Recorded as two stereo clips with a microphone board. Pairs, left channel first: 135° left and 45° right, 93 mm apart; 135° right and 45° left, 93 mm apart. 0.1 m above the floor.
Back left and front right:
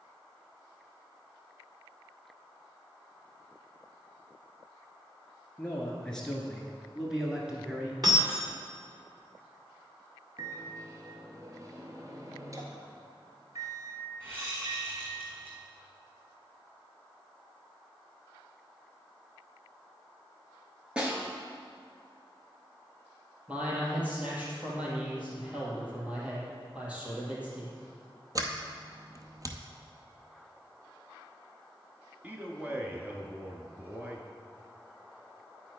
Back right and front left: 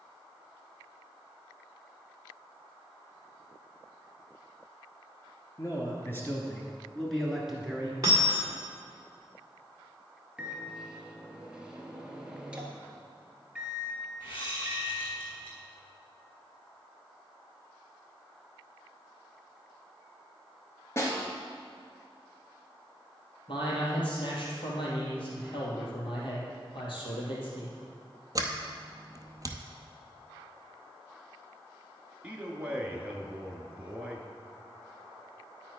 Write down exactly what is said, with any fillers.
No, I still think we'll be elected very. Maya had snatched from my knees and held over my head by a sort of instinct. Eat away, hellborn boy.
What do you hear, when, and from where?
5.6 s a man speaking: 155° right, 1.7 m; by 7.9 s straight ahead, 1.5 m
8.0 s breaking glass: straight ahead, 2 m
10.4 s a microwave: 30° right, 1.3 m
14.2 s a whoosh: 115° right, 2.5 m
21.0 s a snare drum: 110° right, 1.8 m
23.5 s a man speaking: 120° right, 2.5 m
28.4 s a sliding door: straight ahead, 0.7 m
32.2 s a man speaking: 10° right, 1.1 m